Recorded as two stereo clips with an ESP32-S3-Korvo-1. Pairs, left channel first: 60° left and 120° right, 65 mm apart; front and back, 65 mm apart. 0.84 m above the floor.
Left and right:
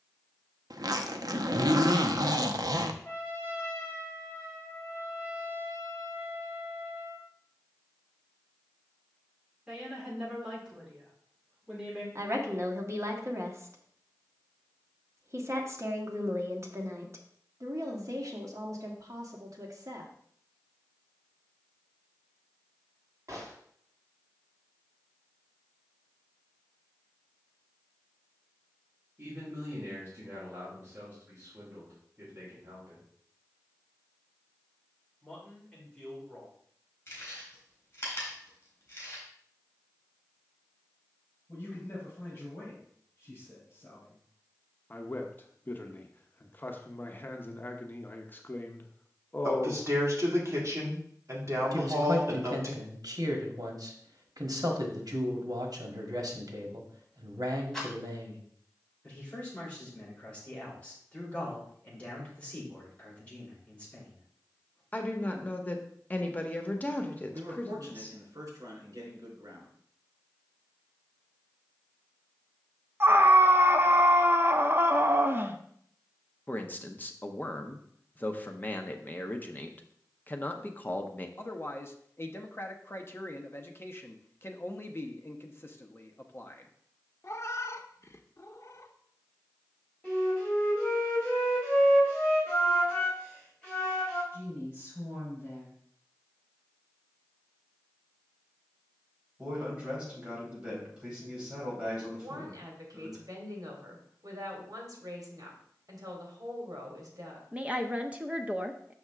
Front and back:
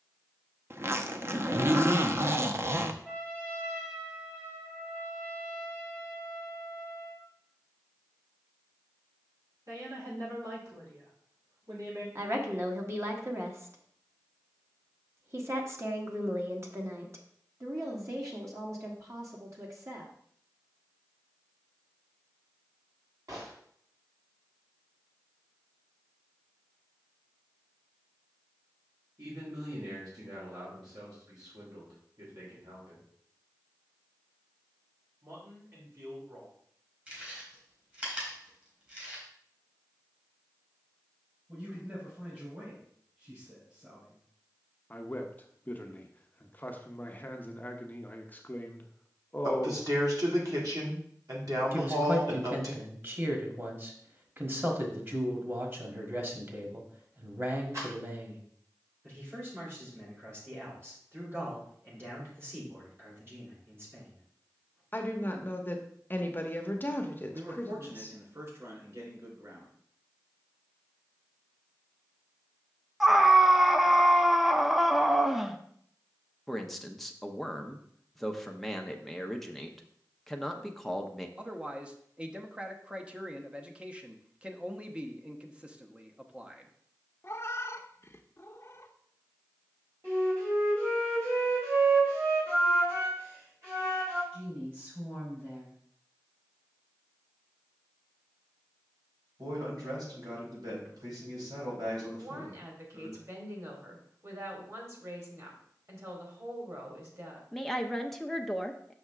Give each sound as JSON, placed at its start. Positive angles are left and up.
{"t": 0.7, "sound": "a zipper", "azimuth_deg": -130, "distance_m": 0.6}
{"t": 3.0, "sound": "a trumpet", "azimuth_deg": 110, "distance_m": 4.5}
{"t": 9.7, "sound": "a woman speaking", "azimuth_deg": 160, "distance_m": 3.0}
{"t": 12.2, "sound": "a woman speaking", "azimuth_deg": -150, "distance_m": 1.3}
{"t": 17.6, "sound": "a woman speaking", "azimuth_deg": -145, "distance_m": 1.2}
{"t": 23.3, "sound": "a gunshot", "azimuth_deg": -160, "distance_m": 2.5}
{"t": 29.2, "sound": "a man speaking", "azimuth_deg": -175, "distance_m": 3.0}
{"t": 35.2, "sound": "a man speaking", "azimuth_deg": 135, "distance_m": 3.5}
{"t": 37.1, "sound": "chewing", "azimuth_deg": 115, "distance_m": 3.0}
{"t": 41.5, "sound": "a man speaking", "azimuth_deg": 115, "distance_m": 4.0}
{"t": 44.9, "sound": "a man speaking", "azimuth_deg": 35, "distance_m": 0.8}
{"t": 49.4, "sound": "a man speaking", "azimuth_deg": -160, "distance_m": 2.5}
{"t": 51.7, "sound": "a man speaking", "azimuth_deg": -125, "distance_m": 1.5}
{"t": 57.7, "sound": "a rattle", "azimuth_deg": 140, "distance_m": 2.5}
{"t": 59.0, "sound": "a man speaking", "azimuth_deg": 130, "distance_m": 3.0}
{"t": 64.9, "sound": "a woman speaking", "azimuth_deg": 20, "distance_m": 1.0}
{"t": 67.3, "sound": "a man speaking", "azimuth_deg": -140, "distance_m": 3.5}
{"t": 73.0, "sound": "a scream", "azimuth_deg": -95, "distance_m": 0.7}
{"t": 76.5, "sound": "a man speaking", "azimuth_deg": 85, "distance_m": 0.7}
{"t": 81.4, "sound": "a man speaking", "azimuth_deg": 110, "distance_m": 0.8}
{"t": 87.2, "sound": "a cat meowing", "azimuth_deg": 35, "distance_m": 0.5}
{"t": 90.0, "sound": "a flute", "azimuth_deg": 130, "distance_m": 3.0}
{"t": 94.3, "sound": "a woman speaking", "azimuth_deg": 115, "distance_m": 4.0}
{"t": 99.4, "sound": "a man speaking", "azimuth_deg": 165, "distance_m": 4.0}
{"t": 102.2, "sound": "a woman speaking", "azimuth_deg": -145, "distance_m": 2.5}
{"t": 107.5, "sound": "a woman speaking", "azimuth_deg": -80, "distance_m": 0.6}